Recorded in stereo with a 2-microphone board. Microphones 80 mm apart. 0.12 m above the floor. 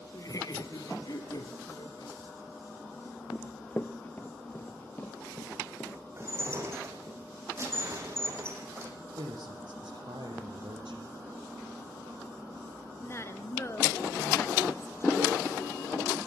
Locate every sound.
0.1 s laughter: 45° left (ahead or behind), 2.5 m; by 2.2 s 60° left (ahead or behind), 4 m
3.3 s running footsteps: 15° left (ahead or behind), 0.5 m; by 7.2 s 25° left (ahead or behind), 4.5 m
6.2 s dishes clattering: 35° right (ahead or behind), 4 m
9.2 s a man speaking: 70° right (ahead or behind), 5.5 m
13.0 s a woman speaking: 35° left (ahead or behind), 1.5 m